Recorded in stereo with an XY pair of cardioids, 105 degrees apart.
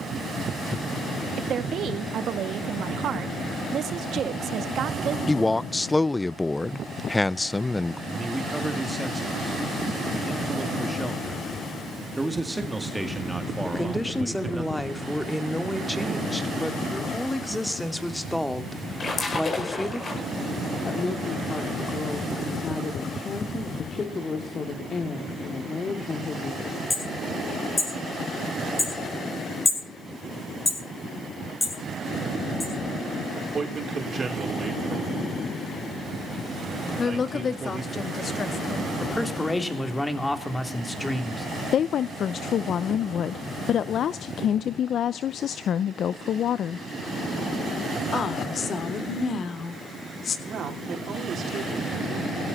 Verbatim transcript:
If there be, I believe in my heart, Missus Jukes has got good... He walked slowly aboard, handsome and... He recovered his senses and began to look for shelter. There was a signal station not far off. The conditions of her life were in no way changed, but her whole existence was stalled. Like a faded... A milky part of the globe provided a constant, particular sort of air in the waves of her life. Appointment of General Mayfield. Her look of exhaustion distressed them. The perspiration was running off from us in streams. They went first for water and wood, but at last it came to be Lazarus's turn to go for water. I'm solid now. Sprout had always taken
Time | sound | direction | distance
1.4 | a woman speaking | 60° right | 1.9 m
5.3 | a man speaking | 15° left | 0.5 m
8.1 | a man speaking | 10° right | 2.5 m
13.6 | a woman speaking | 5° left | 2.5 m
19.0 | a splash | 40° left | 6.5 m
20.8 | a woman speaking | 40° left | 2.5 m
26.9 | hammering | 25° left | 8.5 m
33.4 | a man speaking | 35° right | 4.5 m
37.0 | a woman speaking | 40° left | 2 m
39.0 | a man speaking | 15° left | 3.5 m
41.7 | a woman speaking | 60° left | 0.6 m
48.1 | a woman speaking | 45° left | 3.5 m
50.5 | a woman speaking | 55° right | 4 m